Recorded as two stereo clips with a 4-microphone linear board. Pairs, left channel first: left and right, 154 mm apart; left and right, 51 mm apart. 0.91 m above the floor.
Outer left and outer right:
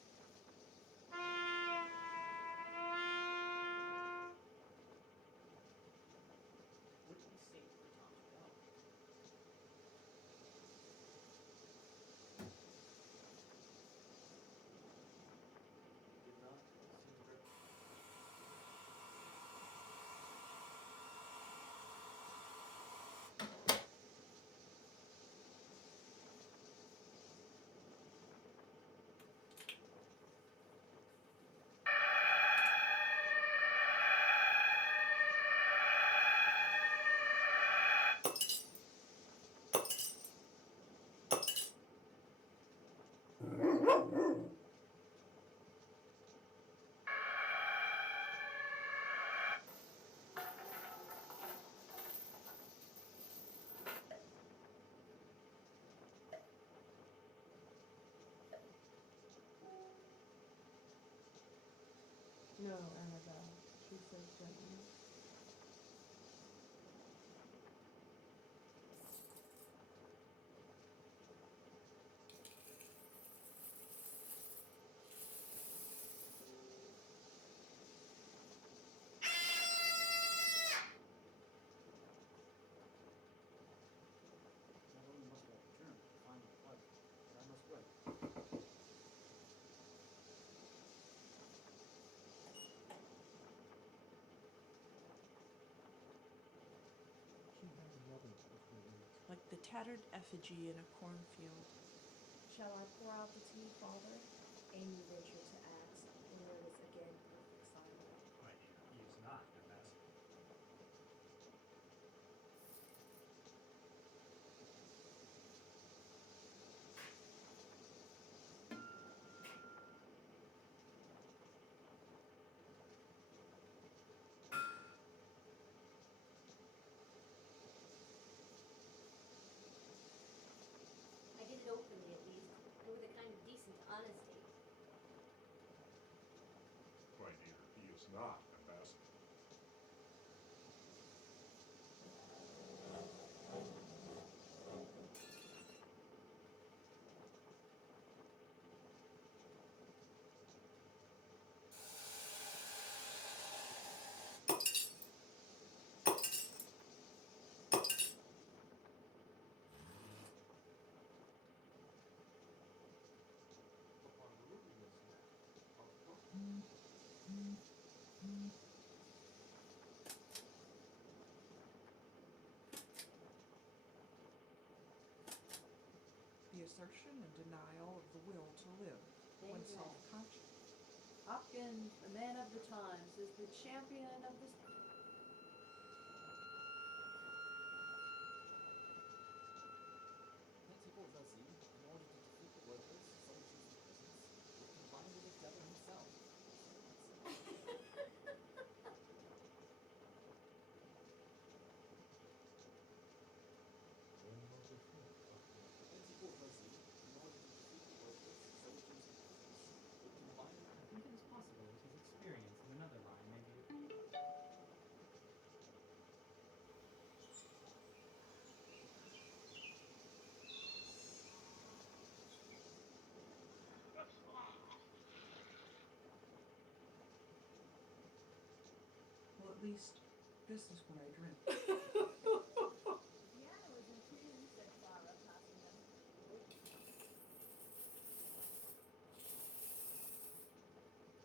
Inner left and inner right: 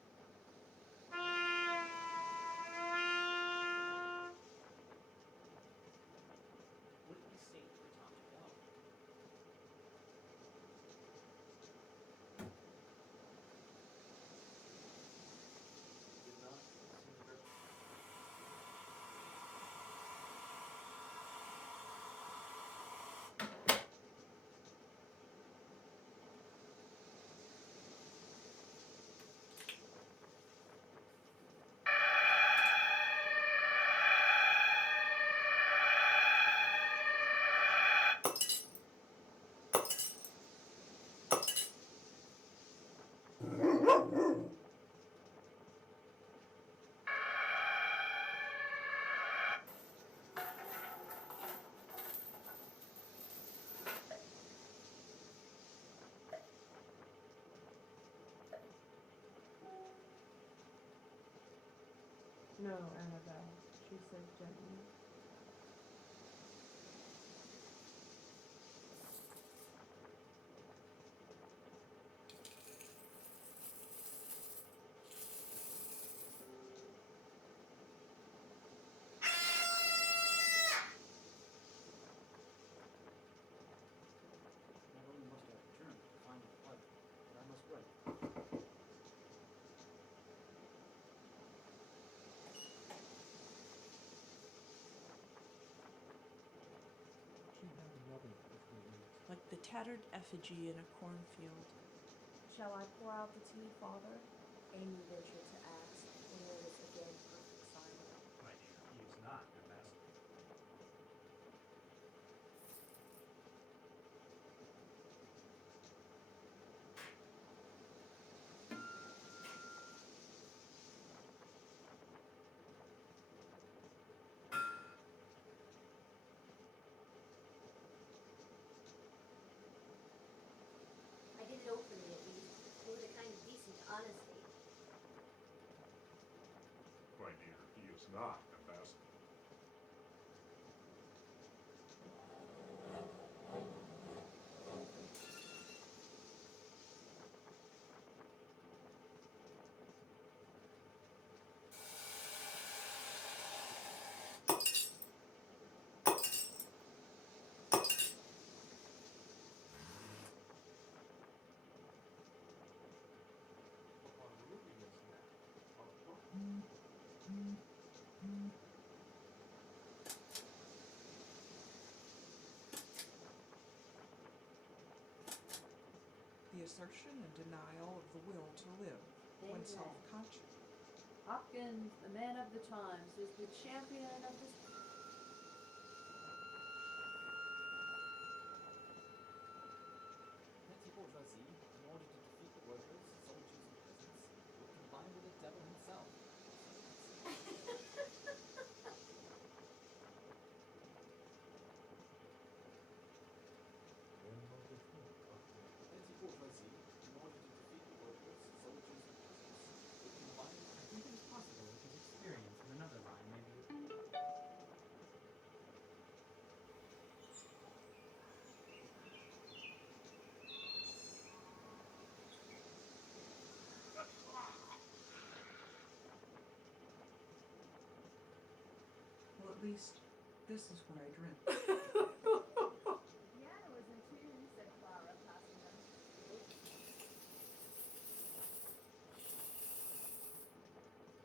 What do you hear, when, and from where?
1.1 s a trumpet: 5° left (ahead or behind), 2.5 m
7.0 s a man speaking: 5° left (ahead or behind), 2 m
12.4 s a thud: 20° right (ahead or behind), 1.9 m
16.0 s a man speaking: 20° right (ahead or behind), 1.9 m
17.4 s a hair dryer: 35° right (ahead or behind), 1.5 m
23.4 s a door slam: 30° left (ahead or behind), 0.5 m
29.2 s a pop: 5° left (ahead or behind), 2.5 m
31.9 s an alarm: 10° left (ahead or behind), 0.9 m
38.2 s breaking glass: 45° right (ahead or behind), 0.9 m
43.4 s a dog barking: 10° left (ahead or behind), 0.7 m
47.1 s an alarm: 10° right (ahead or behind), 0.6 m
49.7 s a rattle: 5° right (ahead or behind), 0.7 m
54.1 s a pop: 55° right (ahead or behind), 1.4 m
59.6 s a piano: 30° right (ahead or behind), 2 m
62.6 s a woman speaking: 35° left (ahead or behind), 0.6 m
68.9 s a dropped coin: 15° right (ahead or behind), 1.3 m
72.3 s a dropped coin: 10° right (ahead or behind), 0.5 m
76.4 s a piano: 35° left (ahead or behind), 1.2 m
79.2 s a scream: 55° right (ahead or behind), 1.2 m
84.9 s a man speaking: 20° right (ahead or behind), 1.2 m
88.1 s knocking: 10° right (ahead or behind), 1.3 m
92.5 s a sliding door: 15° right (ahead or behind), 2.5 m
97.5 s a man speaking: 30° left (ahead or behind), 0.8 m
99.3 s a woman speaking: centre (ahead or behind), 0.6 m
102.5 s a woman speaking: 60° left (ahead or behind), 0.8 m
108.4 s a man speaking: centre (ahead or behind), 3 m
112.5 s a dropped coin: 45° right (ahead or behind), 0.9 m
117.0 s an explosion: 10° left (ahead or behind), 0.9 m
118.7 s a guitar: centre (ahead or behind), 1.0 m
124.5 s hammering: 15° right (ahead or behind), 2.5 m
131.4 s a woman speaking: 45° right (ahead or behind), 1.4 m
137.2 s a man speaking: 35° left (ahead or behind), 1.6 m
142.0 s sawing: 30° left (ahead or behind), 1.7 m
145.1 s dishes clattering: 10° left (ahead or behind), 1.3 m
151.7 s a hiss: 25° right (ahead or behind), 1.7 m
154.5 s breaking glass: 70° left (ahead or behind), 1.2 m
159.7 s a zipper: 35° right (ahead or behind), 3 m
164.0 s a man speaking: 35° right (ahead or behind), 1.8 m
166.3 s a phone buzzing: 45° left (ahead or behind), 1.0 m
170.1 s a camera shutter: 5° left (ahead or behind), 1.6 m
176.5 s a woman speaking: 10° right (ahead or behind), 0.9 m
179.4 s a woman speaking: centre (ahead or behind), 1.7 m
184.6 s a flute: 10° right (ahead or behind), 1.9 m
190.6 s a man speaking: 25° right (ahead or behind), 0.8 m
197.2 s a giggle: 10° left (ahead or behind), 3 m
204.2 s a man speaking: 55° right (ahead or behind), 1.3 m
205.8 s a man speaking: 35° right (ahead or behind), 1.5 m
210.8 s a man speaking: 30° right (ahead or behind), 3 m
213.7 s a ringtone: 50° left (ahead or behind), 0.8 m
216.6 s a bird: 25° right (ahead or behind), 2.5 m
223.5 s a cough: 45° left (ahead or behind), 0.8 m
229.4 s a woman speaking: 35° right (ahead or behind), 1.1 m
231.5 s a giggle: 45° right (ahead or behind), 0.9 m
233.2 s a woman speaking: 25° left (ahead or behind), 0.8 m
236.5 s a dropped coin: 20° right (ahead or behind), 1.8 m